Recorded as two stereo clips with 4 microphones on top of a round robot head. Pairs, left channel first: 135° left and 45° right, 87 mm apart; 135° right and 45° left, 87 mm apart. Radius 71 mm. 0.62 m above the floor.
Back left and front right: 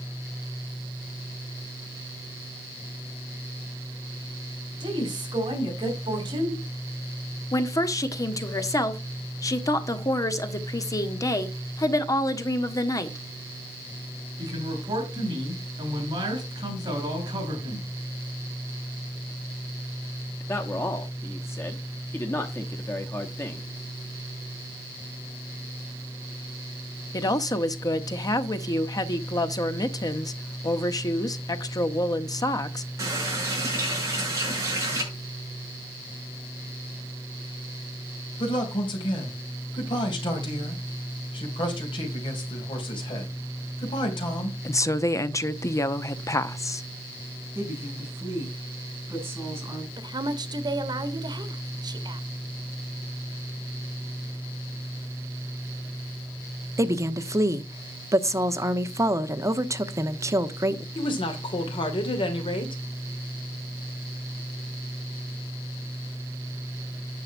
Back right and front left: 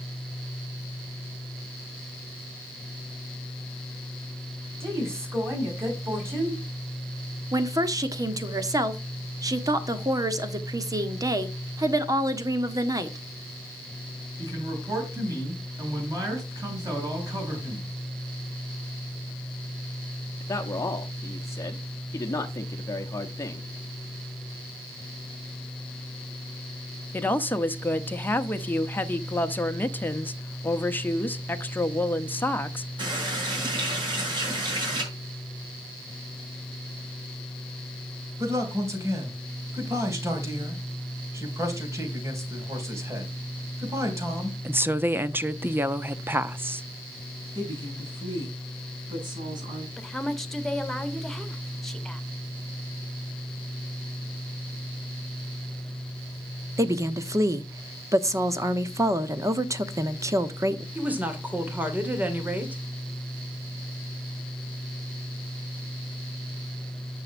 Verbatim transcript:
Do you scorn your good fortune? When first she came to herself, she thought the horrors of the preceding day had been all a dream of the night. You can report to me, and when Myers comes out, I'll cover him. If that were all, Eve said, he did not think it a very hard thing. It also is good to have with you heavy gloves or mittens, overshoes, extra woolen socks, Good luck once again. Goodbye, Star dear. She pressed her cheek against the horse's head. Goodbye, Tom. And so they entered the Yellowhead Pass. They began to flee, but Saul's arm... But how much do they allow you to have? She asked. They began to flee, but Saul's army followed and overtook them and killed greatly. He was not cold-hearted at any rate.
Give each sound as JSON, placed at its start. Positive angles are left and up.
{"t": 4.8, "sound": "a woman speaking", "azimuth_deg": -10, "distance_m": 6.0}
{"t": 7.5, "sound": "a woman speaking", "azimuth_deg": 90, "distance_m": 1.5}
{"t": 14.4, "sound": "a man speaking", "azimuth_deg": -5, "distance_m": 7.0}
{"t": 20.4, "sound": "a man speaking", "azimuth_deg": -175, "distance_m": 1.0}
{"t": 27.1, "sound": "a woman speaking", "azimuth_deg": 165, "distance_m": 1.1}
{"t": 33.0, "sound": "a running tap", "azimuth_deg": 10, "distance_m": 6.5}
{"t": 38.4, "sound": "a man speaking", "azimuth_deg": 100, "distance_m": 3.5}
{"t": 44.6, "sound": "a woman speaking", "azimuth_deg": 100, "distance_m": 0.8}
{"t": 47.5, "sound": "a woman speaking", "azimuth_deg": 15, "distance_m": 8.0}
{"t": 50.0, "sound": "a woman speaking", "azimuth_deg": -50, "distance_m": 1.7}
{"t": 56.8, "sound": "a woman speaking", "azimuth_deg": 0, "distance_m": 1.0}
{"t": 61.0, "sound": "a woman speaking", "azimuth_deg": 115, "distance_m": 2.0}